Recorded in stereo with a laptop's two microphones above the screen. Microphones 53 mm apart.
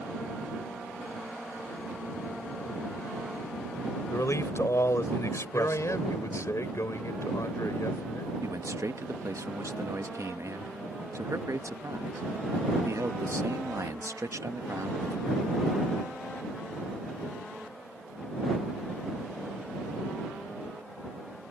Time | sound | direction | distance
4.1 | a man speaking | 70° left (ahead or behind) | ?
5.5 | a man speaking | 70° left (ahead or behind) | ?
8.4 | a man speaking | 70° right (ahead or behind) | ?